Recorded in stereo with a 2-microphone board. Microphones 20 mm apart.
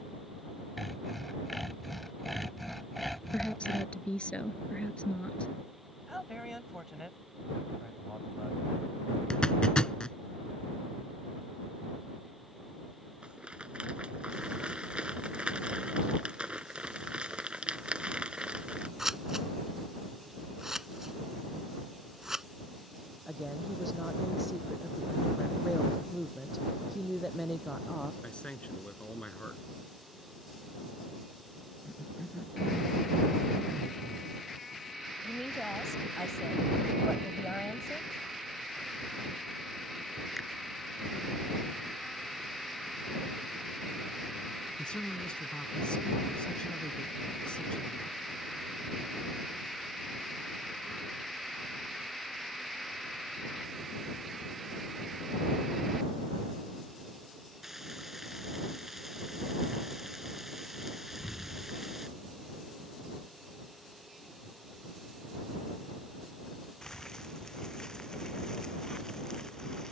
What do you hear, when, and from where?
0.8 s sawing: centre (ahead or behind)
3.3 s a woman speaking: 75° left (ahead or behind)
6.1 s a man speaking: 20° right (ahead or behind)
9.3 s a zipper: 55° left (ahead or behind)
13.2 s a rattle: 65° right (ahead or behind)
19.0 s scissors: 20° right (ahead or behind)
23.3 s a woman speaking: 10° right (ahead or behind)
28.2 s a man speaking: 65° left (ahead or behind)
31.9 s a cough: 10° left (ahead or behind)
35.2 s a woman speaking: 20° left (ahead or behind)
40.4 s a finger snap: 5° left (ahead or behind)
44.8 s a man speaking: 60° left (ahead or behind)
57.6 s frying: 20° right (ahead or behind)
61.1 s a whoosh: centre (ahead or behind)
66.8 s crumpling: 30° left (ahead or behind)